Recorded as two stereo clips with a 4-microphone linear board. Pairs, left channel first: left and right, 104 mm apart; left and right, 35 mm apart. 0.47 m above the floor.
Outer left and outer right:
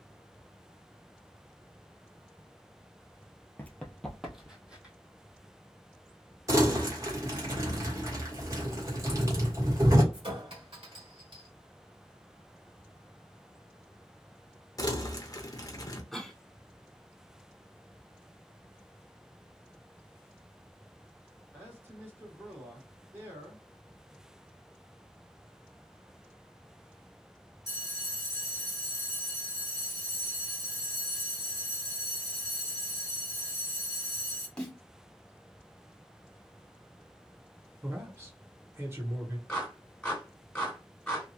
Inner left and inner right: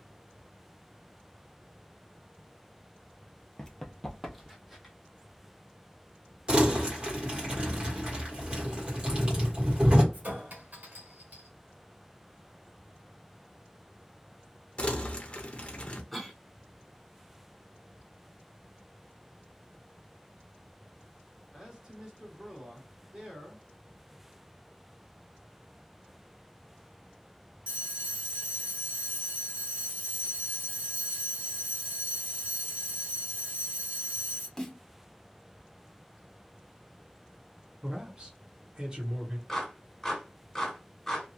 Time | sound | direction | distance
3.6 | running footsteps | 20° left (ahead or behind) | 0.6 m
6.5 | crumpling | 30° right (ahead or behind) | 1.5 m
10.1 | a clink | 60° right (ahead or behind) | 1.2 m
14.8 | crumpling | 35° left (ahead or behind) | 0.7 m
16.1 | a cough | 5° left (ahead or behind) | 0.7 m
21.5 | a man speaking | 25° right (ahead or behind) | 1.6 m
27.7 | a bell | 45° right (ahead or behind) | 2 m
34.6 | a snare drum | 10° left (ahead or behind) | 1.2 m
37.8 | a man speaking | 25° right (ahead or behind) | 0.7 m
39.5 | a clap | 10° left (ahead or behind) | 1.9 m